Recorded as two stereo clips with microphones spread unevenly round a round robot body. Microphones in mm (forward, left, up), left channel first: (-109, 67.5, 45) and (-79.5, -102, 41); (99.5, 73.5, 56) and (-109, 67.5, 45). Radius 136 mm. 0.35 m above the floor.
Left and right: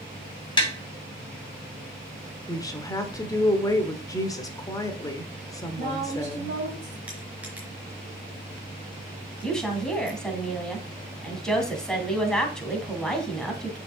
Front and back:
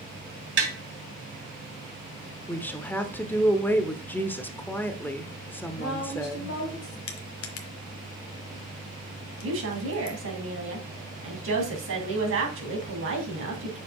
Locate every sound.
0.6 s tapping: 160° left, 2.5 m
2.5 s a woman speaking: 75° left, 1.0 m
5.8 s a woman speaking: 35° right, 2.5 m
7.1 s crushing: 5° left, 1.2 m
9.4 s a woman speaking: 175° right, 2.5 m